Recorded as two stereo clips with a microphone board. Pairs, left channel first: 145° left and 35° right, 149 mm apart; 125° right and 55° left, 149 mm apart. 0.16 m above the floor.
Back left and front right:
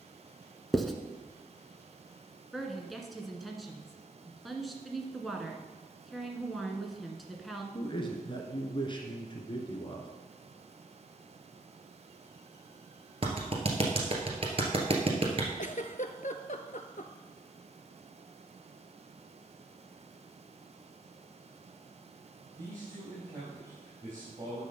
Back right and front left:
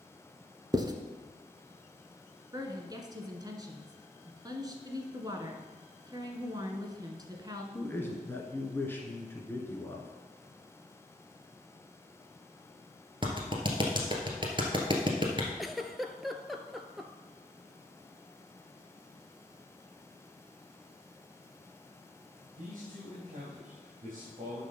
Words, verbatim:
Bert had guessed his intentions and plunged beneath the water, carrying Houarn with him to the palace. Who is it that you wish me to rid you of? These two encounters with symbolic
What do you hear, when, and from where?
0.7 s writing: 55° left, 0.8 m
2.5 s a woman speaking: 55° left, 1.3 m
7.7 s a man speaking: 170° left, 1.4 m
13.2 s a clap: 5° left, 1.7 m
15.6 s a giggle: 145° left, 0.6 m
22.6 s a man speaking: 20° left, 4 m